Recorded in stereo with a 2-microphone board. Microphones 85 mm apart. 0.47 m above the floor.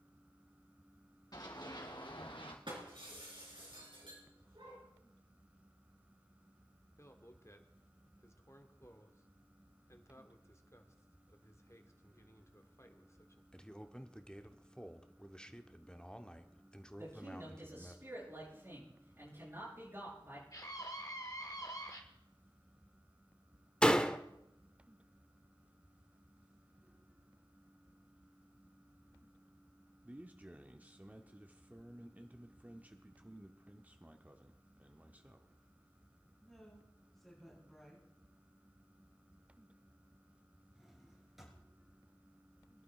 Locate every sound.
1.3 s running footsteps: 45° left (ahead or behind), 3.5 m; by 2.6 s 75° left (ahead or behind), 2.5 m
2.7 s breaking glass: 70° right (ahead or behind), 4.5 m
7.0 s a man speaking: 30° left (ahead or behind), 1.4 m
13.5 s a man speaking: 10° left (ahead or behind), 0.8 m
17.0 s a man speaking: 25° right (ahead or behind), 8.5 m
20.5 s a scream: 40° left (ahead or behind), 0.9 m
23.8 s a door slam: 10° left (ahead or behind), 0.8 m
30.0 s a man speaking: 20° right (ahead or behind), 0.8 m
36.4 s a woman speaking: 5° left (ahead or behind), 5 m
40.8 s a drawer: centre (ahead or behind), 4 m